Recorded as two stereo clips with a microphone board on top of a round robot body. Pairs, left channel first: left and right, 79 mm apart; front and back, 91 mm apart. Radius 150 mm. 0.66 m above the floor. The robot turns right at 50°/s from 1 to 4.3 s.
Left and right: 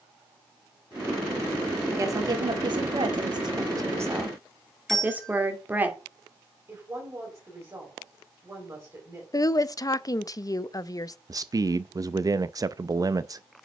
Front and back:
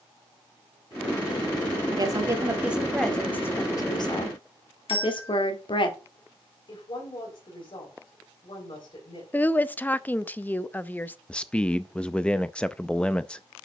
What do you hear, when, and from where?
1.9 s a woman speaking: 145° right, 2.5 m; by 5.9 s 25° right, 2.5 m
4.9 s a bell: 5° left, 5 m
6.7 s a woman speaking: 35° right, 4 m
9.3 s a woman speaking: 65° left, 0.7 m
11.3 s a man speaking: 75° right, 0.6 m